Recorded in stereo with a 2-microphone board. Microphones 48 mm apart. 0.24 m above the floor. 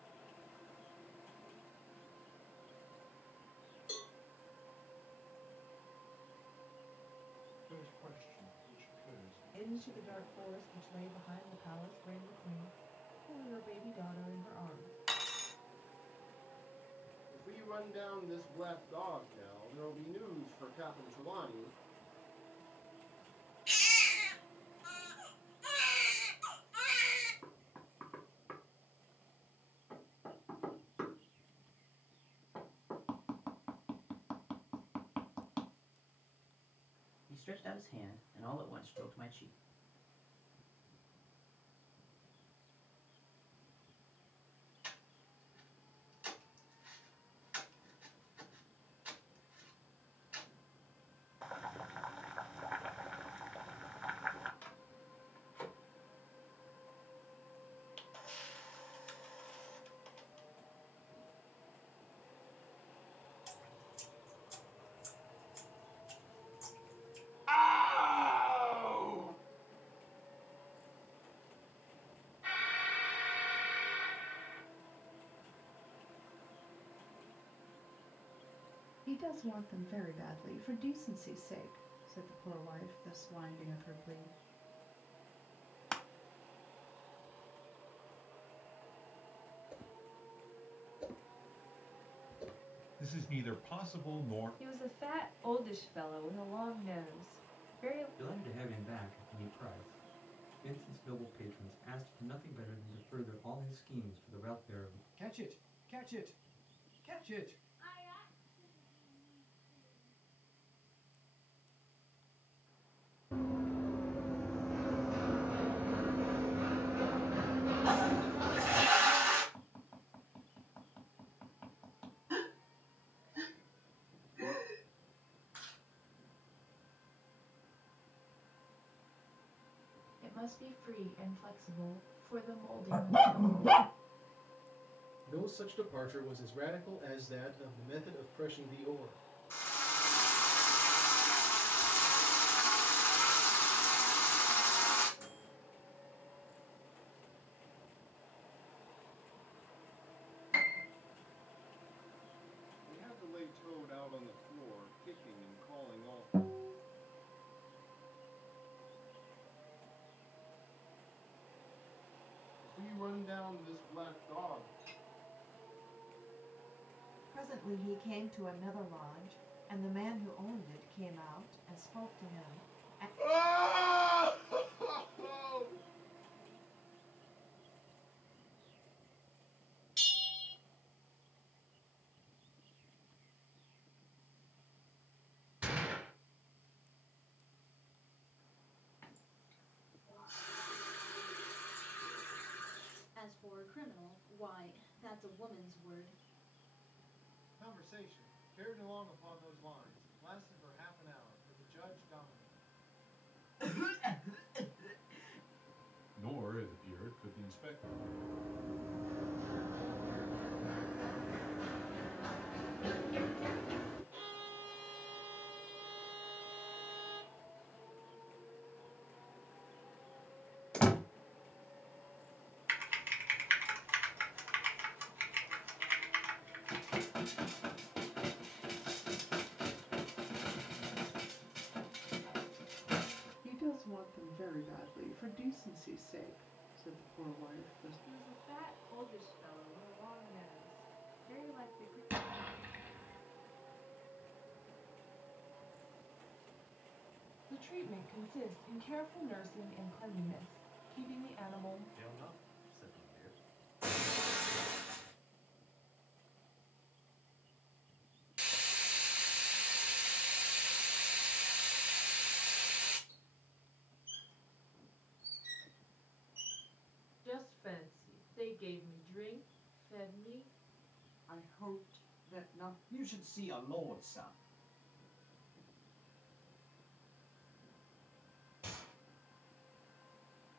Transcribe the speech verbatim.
Third question, which occurs into the dark forest which lay behind the palace reigned the queen, holding her baby daughter in her arms. If we run down this black dog, Cal, there will be news for Captain Trelawney. He stretched out his hand, and all at once stroked my cheek. He does want them very badly, for decency's sake, said the poor wife, thus winding up her plea. This is neither possible nor... He was a fat, oldish fellow with a long nose. Very delighted to have him back at any price. Vincent's noble patrons asked for nothing better than to further all his schemes for the welfare of... Catch it! Catch it! Catch it! Must be free and flexible for the molding of the No such departure was as radical as that of the method of crushing the ore. We had to lay Toad out on the floor, kicking and calling all... We run down this black dog. Presently he came to another lodge, and the man who owned it came out and spoke to him. And oh! As for criminal, why, that's a woman's word. Conversation, carried along upon those lines, lasted for half an hour, with the judge dominating. Nor, it appeared, could the inspector. He does want them very badly, for decency's sake, said the poor wife. Thus he was a fat, oldish fellow with a long nose, very like the Greek. The treatment consists in careful nursing and cleanliness, keeping the animal... Fail not, said the lawyer. Just fancy, they gave me drink, fed me. I hoped that not... You should see a lord's son.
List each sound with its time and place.
3.9 s a cowbell: 20° right (ahead or behind), 3 m
7.7 s a man speaking: 35° right (ahead or behind), 1.7 m
9.5 s a woman speaking: 20° left (ahead or behind), 1.0 m
15.1 s cutlery clinking: 5° right (ahead or behind), 0.8 m
17.3 s a man speaking: 5° right (ahead or behind), 2.5 m
23.7 s a baby crying: 5° left (ahead or behind), 1.6 m
27.4 s knocking: 5° right (ahead or behind), 1.5 m
33.1 s tapping: 15° left (ahead or behind), 0.9 m
37.3 s a man speaking: 20° left (ahead or behind), 1.3 m
39.0 s a cowbell: 10° right (ahead or behind), 1.4 m
44.8 s breathing: 40° right (ahead or behind), 1.3 m
51.4 s boiling: 20° right (ahead or behind), 0.6 m
54.6 s a microwave: 30° left (ahead or behind), 1.5 m
58.0 s a camera shutter: 20° left (ahead or behind), 1.2 m
63.5 s dripping: 5° right (ahead or behind), 3.5 m
67.5 s a scream: 10° right (ahead or behind), 1.0 m
72.4 s an alarm: 45° right (ahead or behind), 2.5 m
79.1 s a woman speaking: 5° right (ahead or behind), 3 m
85.9 s crushing: 15° left (ahead or behind), 0.6 m
89.7 s a whoosh: 20° right (ahead or behind), 0.8 m
93.0 s a man speaking: 25° left (ahead or behind), 0.9 m
94.6 s a woman speaking: 10° right (ahead or behind), 0.9 m
98.2 s a man speaking: 5° left (ahead or behind), 2.5 m
105.2 s a man speaking: 25° right (ahead or behind), 1.4 m
107.8 s a child speaking: 35° left (ahead or behind), 1.4 m
113.3 s running footsteps: 30° left (ahead or behind), 1.4 m; by 118.8 s 85° right, 2.0 m
117.8 s a toilet flushing: 60° right (ahead or behind), 2.5 m
119.5 s tapping: 20° left (ahead or behind), 1.7 m
122.3 s a gasp: 50° right (ahead or behind), 0.7 m
125.5 s chewing: 30° right (ahead or behind), 2.5 m
130.2 s a woman speaking: 50° right (ahead or behind), 1.7 m
132.9 s a dog barking: 20° left (ahead or behind), 0.6 m
135.3 s a man speaking: 45° right (ahead or behind), 3 m
139.5 s a drill: 55° left (ahead or behind), 1.6 m
145.2 s a microwave: 55° right (ahead or behind), 2 m
150.5 s a piano: 45° right (ahead or behind), 1.3 m
152.9 s a man speaking: 10° right (ahead or behind), 2.5 m
156.3 s a guitar: 85° right, 1.3 m
162.6 s a man speaking: 5° left (ahead or behind), 1.8 m
164.8 s a clink: 65° right (ahead or behind), 1.8 m
167.3 s a woman speaking: 20° right (ahead or behind), 1.2 m
173.2 s crying: 20° left (ahead or behind), 1.5 m
180.0 s a bell: 5° left (ahead or behind), 1.5 m
185.6 s a gunshot: 40° right (ahead or behind), 1.5 m
189.0 s a running tap: 45° left (ahead or behind), 1.5 m
193.2 s a woman speaking: 15° left (ahead or behind), 2 m
197.6 s a man speaking: 35° right (ahead or behind), 1.5 m
203.6 s a cough: 25° left (ahead or behind), 1.6 m
206.2 s a man speaking: 15° right (ahead or behind), 1.5 m
207.8 s running footsteps: 50° right (ahead or behind), 1.2 m; by 214.0 s 5° left (ahead or behind), 2.5 m
214.1 s a violin: 40° right (ahead or behind), 1.9 m
220.7 s a door slam: 20° left (ahead or behind), 0.7 m
222.7 s typing on a keyboard: 50° right (ahead or behind), 1.1 m
226.7 s dishes clattering: 5° right (ahead or behind), 0.8 m
233.4 s a woman speaking: 15° right (ahead or behind), 3 m
238.1 s a woman speaking: 35° right (ahead or behind), 3 m
242.1 s an explosion: 45° right (ahead or behind), 0.6 m
247.5 s a woman speaking: 25° left (ahead or behind), 1.1 m
252.0 s a man speaking: 30° right (ahead or behind), 1.7 m
253.8 s breaking glass: 50° right (ahead or behind), 1.1 m
258.4 s frying: 25° right (ahead or behind), 0.9 m
263.1 s a squeak: 55° right (ahead or behind), 0.6 m
267.2 s a woman speaking: 15° left (ahead or behind), 1.2 m
271.3 s a woman speaking: 40° left (ahead or behind), 1.9 m
272.9 s a man speaking: 25° left (ahead or behind), 1.6 m
278.6 s a gunshot: 60° right (ahead or behind), 1.6 m